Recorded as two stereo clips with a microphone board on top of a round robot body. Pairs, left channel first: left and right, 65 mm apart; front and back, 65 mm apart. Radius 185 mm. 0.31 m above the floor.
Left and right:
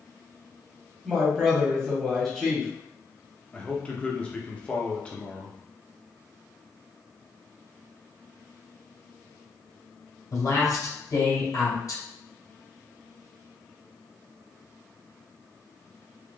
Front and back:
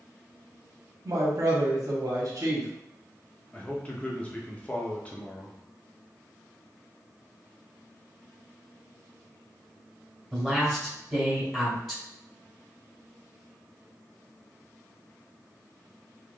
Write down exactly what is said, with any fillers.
My brother is a wise chief. I hope to goodness we can follow it tomorrow. The last day out.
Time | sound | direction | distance
1.1 | a woman speaking | straight behind | 1.2 m
3.5 | a man speaking | 40° left | 1.0 m
10.3 | a man speaking | 90° left | 1.9 m